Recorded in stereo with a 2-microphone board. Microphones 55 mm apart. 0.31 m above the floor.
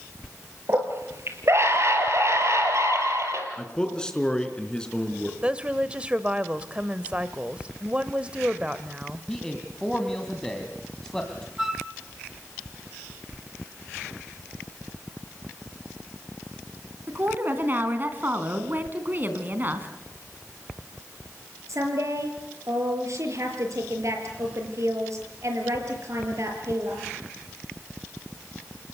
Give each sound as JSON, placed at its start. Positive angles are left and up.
{"t": 0.7, "sound": "a scream", "side_deg": -50, "distance_m": 5.5}
{"t": 3.6, "sound": "a man speaking", "side_deg": 15, "distance_m": 3.5}
{"t": 5.4, "sound": "a woman speaking", "side_deg": -20, "distance_m": 1.1}
{"t": 9.3, "sound": "a man speaking", "side_deg": 10, "distance_m": 2.5}
{"t": 11.6, "sound": "a flute", "side_deg": -5, "distance_m": 1.6}
{"t": 17.1, "sound": "a woman speaking", "side_deg": -35, "distance_m": 3.0}
{"t": 21.7, "sound": "a woman speaking", "side_deg": -60, "distance_m": 6.0}